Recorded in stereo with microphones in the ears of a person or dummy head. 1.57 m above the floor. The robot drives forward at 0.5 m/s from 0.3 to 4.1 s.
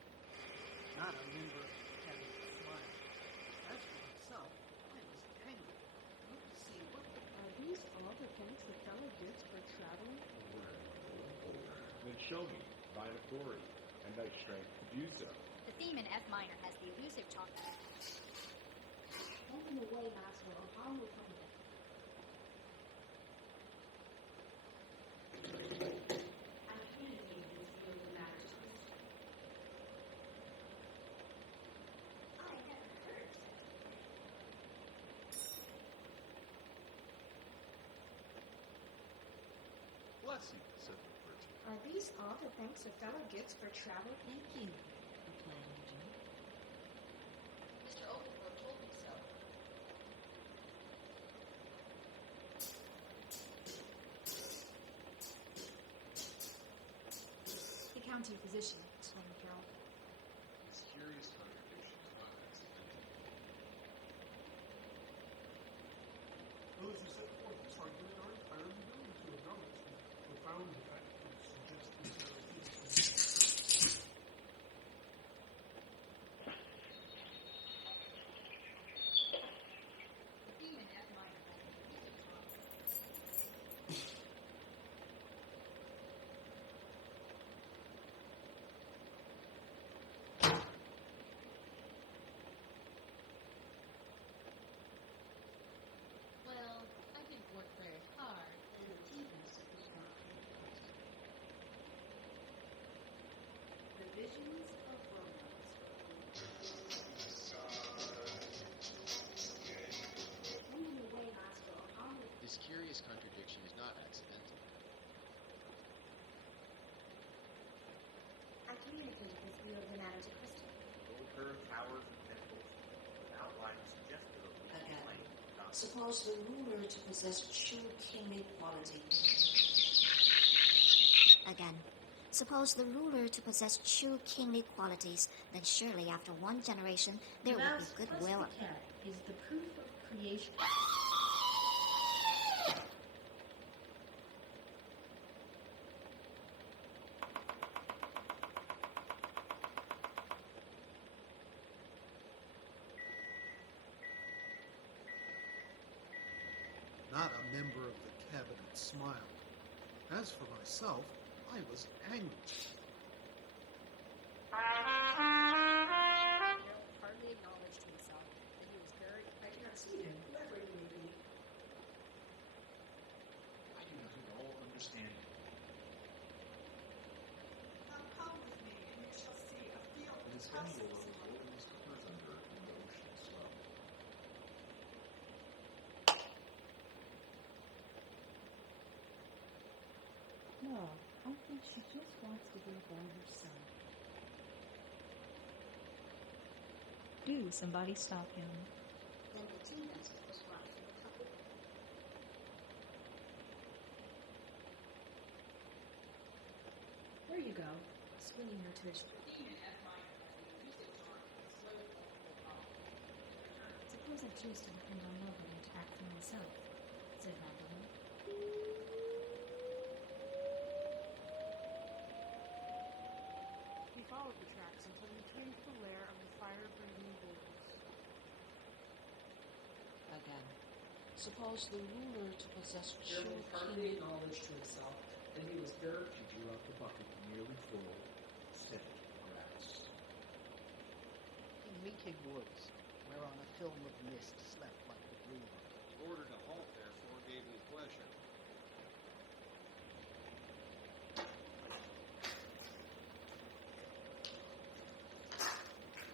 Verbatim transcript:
Not a member of the Academy smiled. As for himself, I was angry. Look to see what the... Are these all the thanks the fellow gets for traveling? Then show me thine authority and thy strength to do so. The theme in F minor has the elusive talk. Take him away, master, or harm will come back. I can't leave this deal with matters. I have heard. Bless you, said the person. Are these all the thanks a fellow gets for travel? Thank you, replied Eugene. Mister Openbrook told me so. The county physician, explained Carol. Mysterious contradictions, violence, those who set forth this argument are entirely willing to acknowledge the profound effect of suggesting therapy. Well, I didn't work very hard, and Stevens was not impressed. The visions of romance. Send him away, master, or harm will... This curious contradiction is not accidental. I communicated this view of the matter to Kristen. Told her towers and temples, with outlines suggestive of the Again, suppose the ruler to possess true kingly quality. Again, suppose the ruler to possess true kingly qualities, then surely after one generation there will be goodwill. Is the proof of creation. Not a member of the cabinet smiled. As for myself, I was angry. Harold hardly acknowledged himself that he was very... I cannot see him, whoever he may be. I do not at all understand him. Now come with me, and you shall see a field of his gondola was rolling his covers under in the ocean swell. No, I think she just wants to be by herself. Do somebody stop him. Then the teammates was watching the couple. There you go, swinging her to his... Suppose I choose to depend on love and to act for myself, said Magdalene. We followed the tracks until we came to the lair of the fire-breathing bulls. Again, suppose the ruler to possess true kingly... hardly acknowledged to himself that he was there. She drew out the bucket nearly full, steady grass. In Meeking Woods, whereon a film of mist slept like the dream. The order to halt, therefore, gave me pleasure.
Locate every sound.
0.9 s a man speaking: 25° right (ahead or behind), 0.8 m; by 7.2 s 10° right (ahead or behind), 2.5 m
7.3 s a woman speaking: 55° left (ahead or behind), 0.7 m
10.4 s a man speaking: 65° left (ahead or behind), 5 m
12.0 s a man speaking: 5° right (ahead or behind), 1.2 m
15.7 s a woman speaking: 55° left (ahead or behind), 0.6 m
17.6 s dishes clattering: 80° left, 8.5 m
19.5 s a woman speaking: 75° left (ahead or behind), 1.9 m
25.3 s tapping: 20° left (ahead or behind), 5 m
26.7 s a woman speaking: 75° left (ahead or behind), 5.5 m
32.4 s a woman speaking: 55° left (ahead or behind), 9 m
35.3 s cutlery clinking: 55° right (ahead or behind), 1.1 m
40.2 s a man speaking: 30° left (ahead or behind), 1.0 m
41.6 s a woman speaking: 45° left (ahead or behind), 2.5 m
44.3 s a woman speaking: 35° right (ahead or behind), 1.5 m
47.8 s a woman speaking: 35° left (ahead or behind), 5.5 m
52.6 s a snare drum: 80° left, 9.5 m
58.0 s a woman speaking: 75° right (ahead or behind), 1.0 m
60.6 s a man speaking: 50° left (ahead or behind), 5 m
66.8 s a man speaking: 25° right (ahead or behind), 2.5 m
72.0 s tearing paper: 80° left, 5 m
76.4 s a squeak: 50° left (ahead or behind), 1.8 m
80.5 s a woman speaking: 50° left (ahead or behind), 1.7 m
82.5 s a bell: 65° left (ahead or behind), 1.1 m
83.9 s a snare drum: 45° left (ahead or behind), 3 m
90.4 s a door slam: 45° left (ahead or behind), 1.5 m
96.4 s a woman speaking: 25° left (ahead or behind), 1.9 m
98.7 s a woman speaking: 65° left (ahead or behind), 8 m
103.9 s a woman speaking: 80° left, 3 m
106.3 s a guitar: 5° left (ahead or behind), 3 m
110.7 s a woman speaking: 75° left (ahead or behind), 4 m
112.4 s a man speaking: 30° left (ahead or behind), 0.7 m
118.7 s a woman speaking: 25° left (ahead or behind), 3.5 m
121.1 s a man speaking: 15° right (ahead or behind), 1.7 m
124.7 s a woman speaking: 70° left (ahead or behind), 6.5 m
129.1 s a bird: 40° left (ahead or behind), 0.5 m
131.4 s a woman speaking: 80° left, 0.6 m
137.5 s a woman speaking: 75° right (ahead or behind), 1.8 m
140.6 s a scream: 25° right (ahead or behind), 3 m
147.2 s chopping: 45° right (ahead or behind), 0.5 m
153.0 s an alarm clock: 5° left (ahead or behind), 1.1 m
157.1 s a man speaking: 55° right (ahead or behind), 0.8 m
162.4 s tearing paper: 75° left (ahead or behind), 10 m
164.5 s a trumpet: 15° right (ahead or behind), 1.5 m
166.6 s a woman speaking: 75° left (ahead or behind), 0.8 m
169.4 s a man speaking: 65° left (ahead or behind), 7 m
173.7 s a man speaking: 30° left (ahead or behind), 3 m
177.9 s a woman speaking: 85° left, 8 m
180.2 s a man speaking: 75° left (ahead or behind), 1.6 m
186.1 s a clap: 80° right, 0.9 m
190.6 s a woman speaking: 30° right (ahead or behind), 0.7 m
197.3 s a woman speaking: 35° left (ahead or behind), 0.5 m
199.3 s a woman speaking: 25° left (ahead or behind), 5 m
201.2 s a cowbell: 35° right (ahead or behind), 2.5 m
207.3 s a woman speaking: 55° right (ahead or behind), 1.2 m
209.1 s a woman speaking: 65° left (ahead or behind), 4.5 m
213.9 s a woman speaking: 80° left, 2 m
218.3 s an explosion: 5° right (ahead or behind), 0.8 m
223.9 s a woman speaking: 20° right (ahead or behind), 0.8 m
230.1 s a woman speaking: 20° left (ahead or behind), 0.9 m
233.1 s a woman speaking: 65° left (ahead or behind), 5.5 m
236.1 s a man speaking: 25° left (ahead or behind), 1.5 m
241.6 s a man speaking: 5° right (ahead or behind), 0.7 m
245.9 s a man speaking: 5° left (ahead or behind), 1.2 m
251.2 s footsteps: 25° right (ahead or behind), 3 m; by 256.0 s 70° left (ahead or behind), 5 m